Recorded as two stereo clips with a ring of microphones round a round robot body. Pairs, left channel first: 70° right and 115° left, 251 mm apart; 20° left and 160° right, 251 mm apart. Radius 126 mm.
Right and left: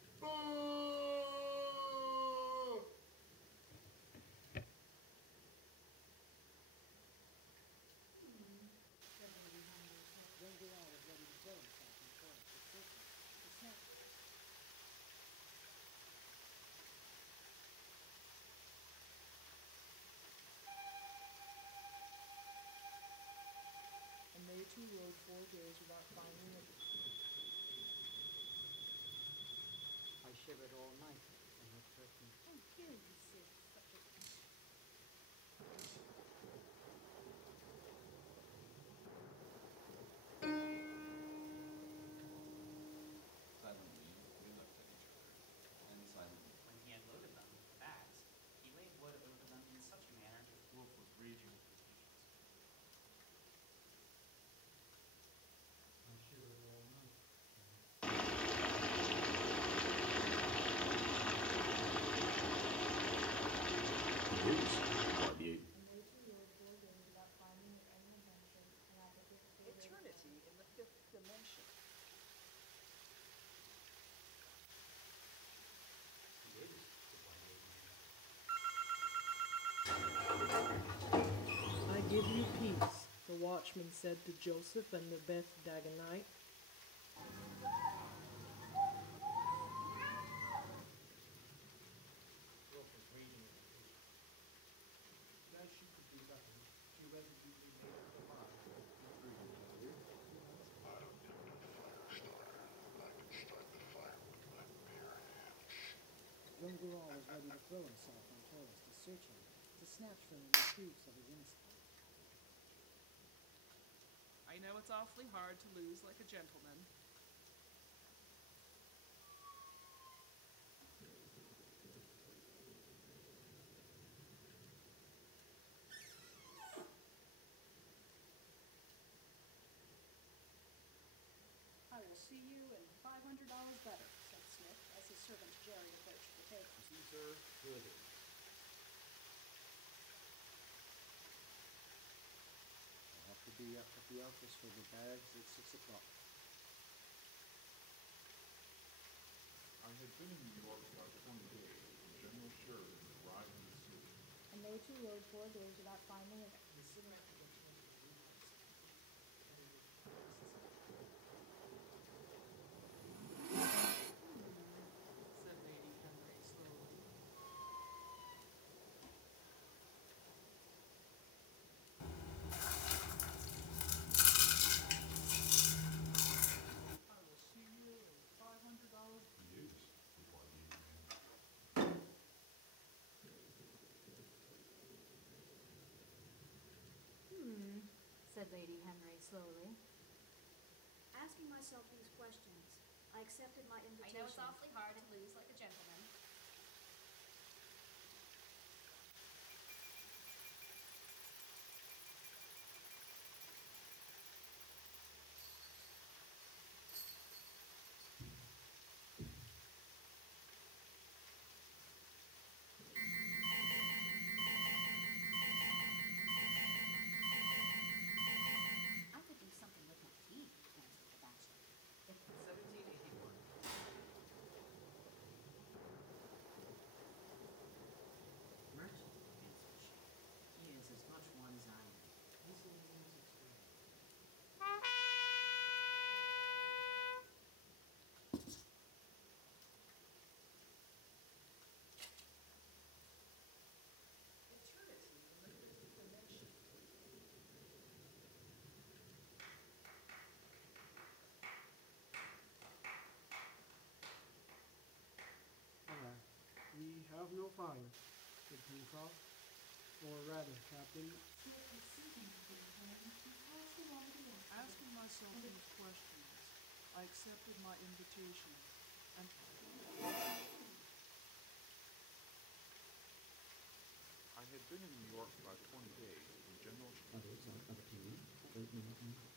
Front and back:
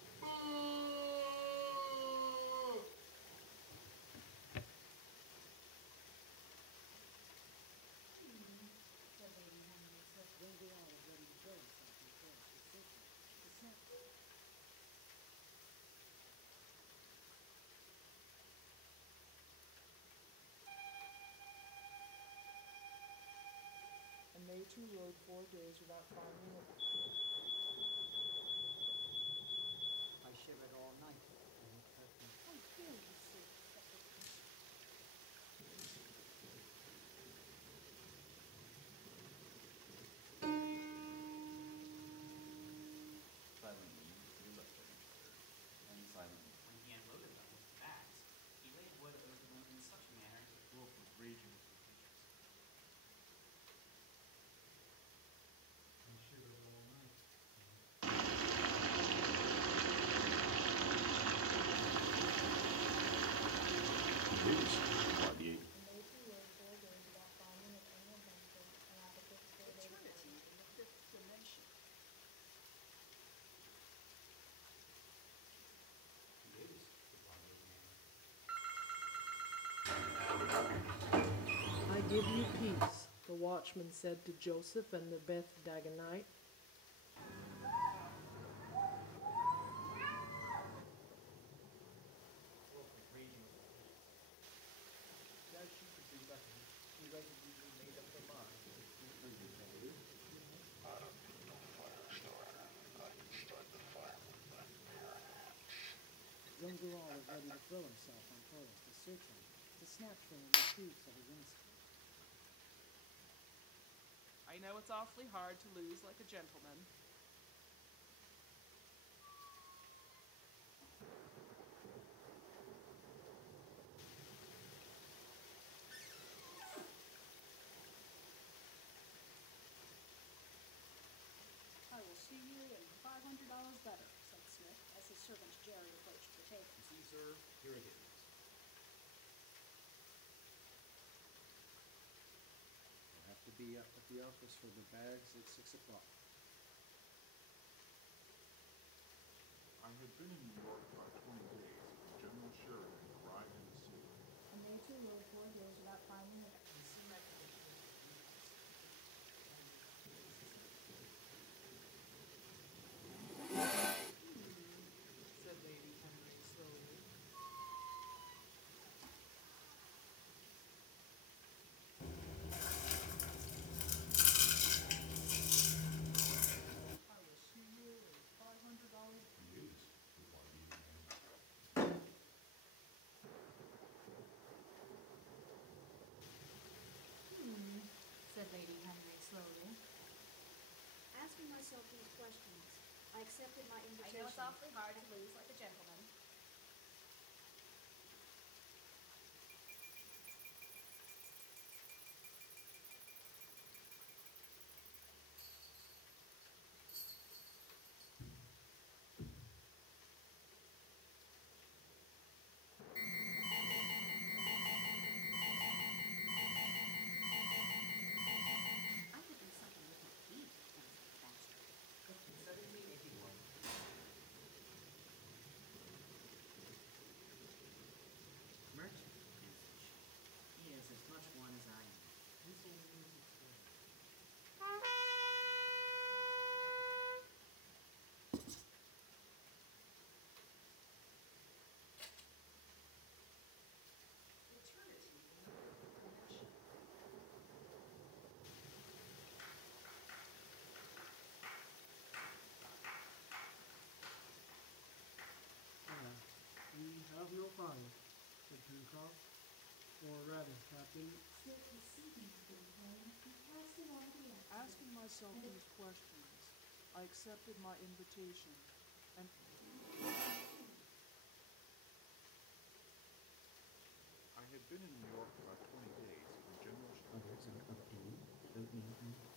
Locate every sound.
0.2 s a scream: 170° right, 2.5 m
3.7 s a drawer: 5° right, 0.5 m
8.1 s a woman speaking: 115° left, 9 m
10.4 s a man speaking: 170° right, 1.2 m
13.9 s a cowbell: 65° left, 9 m
20.7 s a violin: 175° right, 1.9 m
24.3 s a woman speaking: 145° left, 1.4 m
26.8 s a fire alarm: 90° left, 5 m
30.2 s a man speaking: 165° right, 1.5 m
32.5 s a woman speaking: 110° right, 0.8 m
34.2 s dripping: 60° left, 5 m
40.4 s a piano: 115° right, 3 m
43.6 s a man speaking: 120° left, 3 m
46.6 s a man speaking: 85° left, 4 m
50.7 s a man speaking: 110° left, 3.5 m
56.0 s a man speaking: 65° left, 9.5 m
58.0 s boiling: 150° right, 1.0 m
64.3 s a man speaking: 170° right, 1.9 m
65.7 s a woman speaking: 110° left, 2.5 m
69.7 s a woman speaking: 30° left, 0.9 m
76.4 s a man speaking: 85° left, 8 m
78.5 s a phone ringing: 115° left, 2 m
79.8 s a sliding door: 140° right, 1.4 m
81.9 s a woman speaking: 35° right, 0.6 m
87.2 s a scream: straight behind, 4.5 m
89.8 s a cat meowing: 175° right, 3 m
92.7 s a man speaking: straight behind, 2 m
95.5 s a man speaking: 105° left, 1.6 m
99.2 s a man speaking: 140° left, 7 m
100.8 s laughter: 110° right, 1.6 m
106.6 s a man speaking: 80° left, 0.7 m
110.5 s a clap: 50° left, 0.6 m
114.5 s a woman speaking: 115° left, 0.8 m
119.2 s a squeak: 100° left, 2 m
125.9 s a cupboard door: 115° left, 3.5 m
131.9 s a woman speaking: 75° left, 1.2 m
136.8 s a man speaking: 50° left, 1.2 m
143.1 s a man speaking: 170° left, 0.9 m
149.8 s a man speaking: 170° left, 3 m
154.5 s a woman speaking: 155° right, 1.2 m
156.7 s a man speaking: straight behind, 7.5 m
162.7 s a zipper: 110° left, 0.9 m
164.2 s a woman speaking: 80° left, 1.7 m
167.3 s a squeak: 130° right, 0.8 m
172.0 s chewing: 40° right, 0.6 m
177.1 s a woman speaking: 160° left, 3.5 m
179.4 s a man speaking: 75° left, 3.5 m
180.7 s a door slam: 100° left, 1.9 m
187.3 s a woman speaking: 170° right, 1.4 m
191.1 s a woman speaking: 155° left, 1.9 m
194.0 s a woman speaking: 120° left, 2.5 m
199.5 s cutlery clinking: 175° left, 1.3 m
205.4 s a rattle: 135° left, 4 m
208.2 s a thud: 55° left, 0.8 m
212.9 s an alarm: 90° left, 4 m
219.1 s a woman speaking: 170° right, 4 m
222.2 s a man speaking: 120° left, 9.5 m
223.6 s a gunshot: 160° left, 4.5 m
228.7 s a man speaking: 175° right, 5.5 m
232.4 s a man speaking: 105° left, 3 m
234.6 s a trumpet: 80° right, 0.7 m
238.3 s writing: 140° right, 1.1 m
242.0 s scissors: 105° left, 3 m
244.5 s a woman speaking: 70° left, 6.5 m
249.4 s a clap: 65° left, 9.5 m
255.9 s a man speaking: 20° left, 1.3 m
261.3 s a woman speaking: 100° left, 6 m
264.5 s a woman speaking: 95° left, 1.1 m
269.4 s a zipper: 165° right, 6 m
274.3 s a man speaking: 25° left, 0.7 m
277.1 s a man speaking: 60° left, 1.1 m